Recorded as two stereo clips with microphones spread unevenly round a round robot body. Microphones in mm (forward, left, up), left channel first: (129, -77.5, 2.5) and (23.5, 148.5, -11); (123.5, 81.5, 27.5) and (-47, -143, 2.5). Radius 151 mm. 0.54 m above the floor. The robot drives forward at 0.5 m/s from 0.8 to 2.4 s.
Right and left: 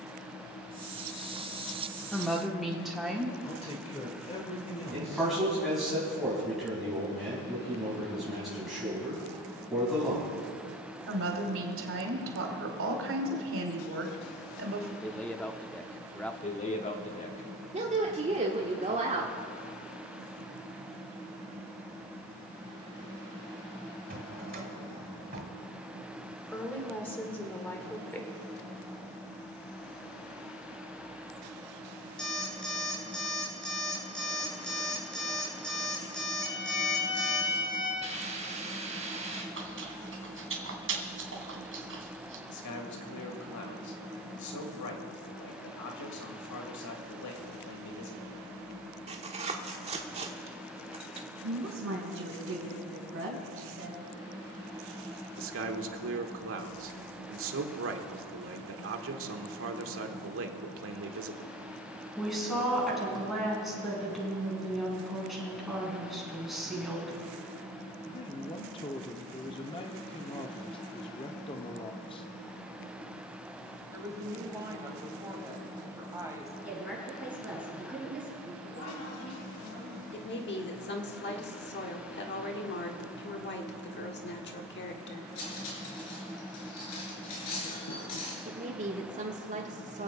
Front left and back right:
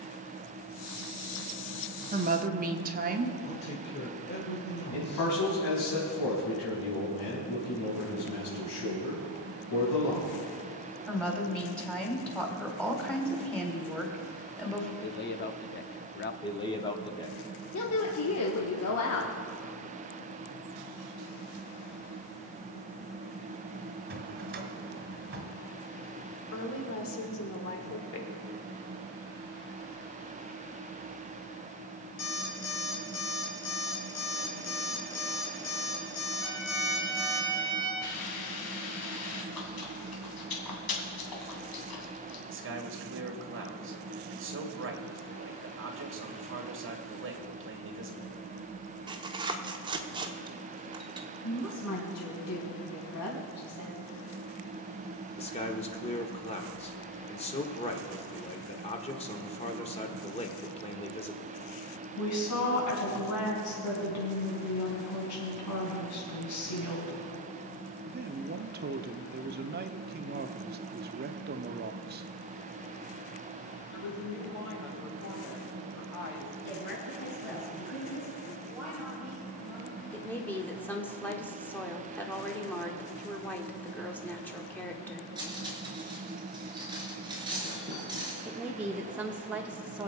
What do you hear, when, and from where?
2.1 s a woman speaking: 155° right, 1.0 m; by 3.3 s 160° right, 1.0 m
3.4 s a man speaking: straight ahead, 2 m
4.9 s a man speaking: 25° left, 4.5 m
11.1 s a woman speaking: 140° left, 2.0 m
15.0 s a man speaking: 20° left, 0.8 m
16.4 s a man speaking: 20° right, 1.5 m
17.7 s a woman speaking: 65° left, 1.3 m
24.1 s a drawer: 175° left, 1.4 m
26.5 s a woman speaking: 20° left, 2 m
32.2 s an alarm clock: 20° left, 4.5 m
36.4 s a violin: 80° right, 4 m
38.0 s a hiss: 50° left, 3 m
39.5 s chewing: 75° left, 3 m
42.5 s a man speaking: 85° right, 2.5 m
49.1 s tearing paper: 170° left, 0.9 m
51.4 s a woman speaking: 80° left, 4 m
55.4 s a man speaking: 120° left, 1.2 m
62.2 s a woman speaking: 25° left, 5.5 m
68.0 s a man speaking: 130° right, 0.7 m
73.9 s a woman speaking: 35° left, 3 m
76.6 s a woman speaking: 30° left, 6 m
78.6 s a woman speaking: 40° right, 4 m
80.1 s a woman speaking: 35° right, 1.7 m
85.3 s cutlery clinking: 50° right, 4.5 m
88.5 s a woman speaking: 155° left, 0.9 m